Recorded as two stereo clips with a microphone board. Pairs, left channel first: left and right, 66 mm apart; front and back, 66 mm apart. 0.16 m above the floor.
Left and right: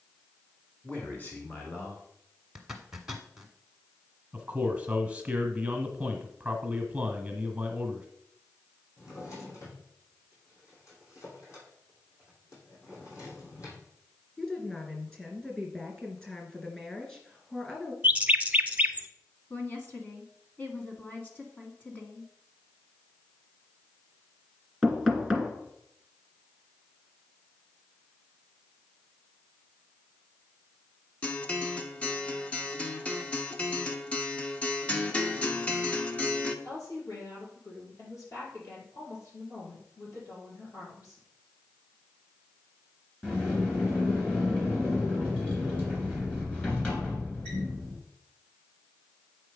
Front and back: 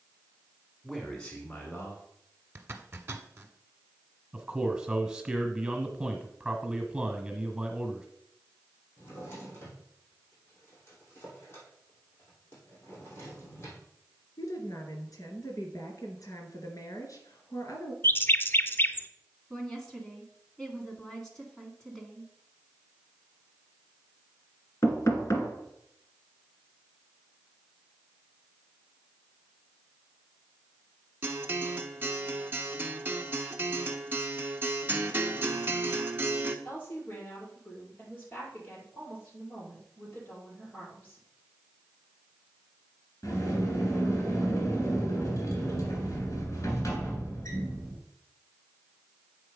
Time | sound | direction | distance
0.8 | a man speaking | 105° left | 1.8 m
2.5 | a zipper | 170° right | 1.2 m
4.3 | a man speaking | 125° right | 1.6 m
9.0 | a drawer | 55° left | 4.5 m
14.4 | a woman speaking | 15° left | 2.5 m
18.0 | a bird | 30° right | 0.5 m
19.5 | a woman speaking | 80° left | 1.7 m
24.8 | knocking | 5° left | 1.9 m
31.2 | a guitar | 145° left | 0.8 m
36.6 | a woman speaking | 60° left | 5 m
43.2 | a sliding door | 25° left | 2.5 m